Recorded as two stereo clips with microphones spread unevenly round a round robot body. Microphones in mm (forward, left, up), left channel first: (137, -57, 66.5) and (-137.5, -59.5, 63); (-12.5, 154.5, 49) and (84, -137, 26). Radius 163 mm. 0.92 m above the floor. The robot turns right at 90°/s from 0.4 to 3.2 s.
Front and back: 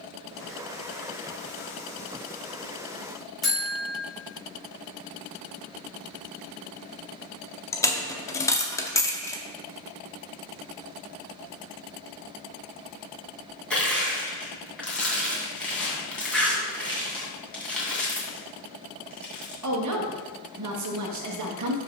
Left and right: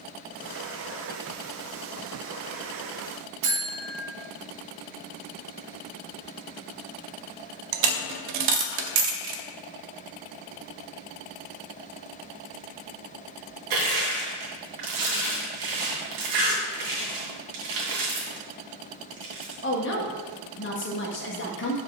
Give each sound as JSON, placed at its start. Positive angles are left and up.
{"t": 3.4, "sound": "a buzzer", "azimuth_deg": -90, "distance_m": 2.5}
{"t": 7.7, "sound": "a dropped coin", "azimuth_deg": -80, "distance_m": 0.6}
{"t": 13.7, "sound": "crushing", "azimuth_deg": -85, "distance_m": 2.5}
{"t": 19.6, "sound": "a woman speaking", "azimuth_deg": 165, "distance_m": 1.3}